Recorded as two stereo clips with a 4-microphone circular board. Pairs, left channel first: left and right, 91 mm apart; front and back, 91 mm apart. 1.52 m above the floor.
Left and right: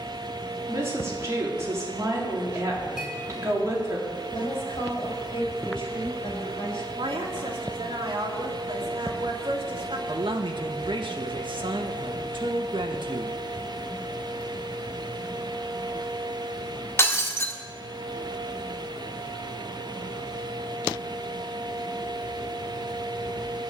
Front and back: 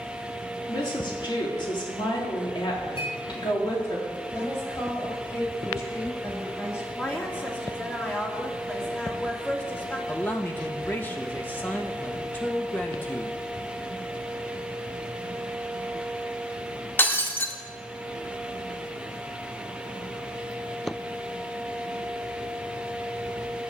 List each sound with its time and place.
0.7 s a woman speaking: 35° right, 4 m
3.0 s a clink: 10° right, 4.5 m
4.3 s a woman speaking: 55° left, 6 m
7.0 s a woman speaking: 70° right, 2.5 m
10.1 s a man speaking: 70° right, 1.6 m
17.0 s breaking glass: 50° left, 1.3 m